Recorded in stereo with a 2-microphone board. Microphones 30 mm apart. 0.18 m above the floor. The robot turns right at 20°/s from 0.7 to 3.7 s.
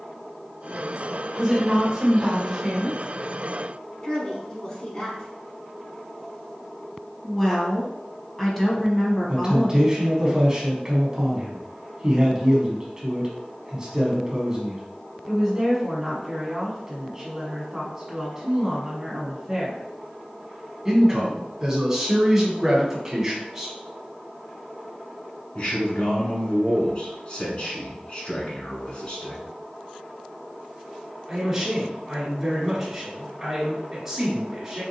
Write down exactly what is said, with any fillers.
Was it not some bad affair? Surely you will see that. Well, I don't remember all of it. A temptation of the flesh had come upon him. He had yielded to it instead of opposing it. It was therefore not very often that she let her thoughts dwell too long on her own affair. Income as a series of gratifications. You should have gone among the wolves, said she, striking her with the stick. I am ashamed. I am very much ashamed. I am exceedingly ashamed.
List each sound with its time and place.
1.4 s a woman speaking: 20° right (ahead or behind), 1.4 m
4.0 s a woman speaking: 25° left (ahead or behind), 1.3 m
7.2 s a woman speaking: 15° left (ahead or behind), 1.1 m
9.3 s a man speaking: 25° right (ahead or behind), 1.1 m
15.3 s a woman speaking: 20° right (ahead or behind), 1.1 m
20.9 s a man speaking: 15° right (ahead or behind), 1.3 m
25.6 s a man speaking: 35° left (ahead or behind), 1.4 m
31.3 s a man speaking: 10° right (ahead or behind), 1.1 m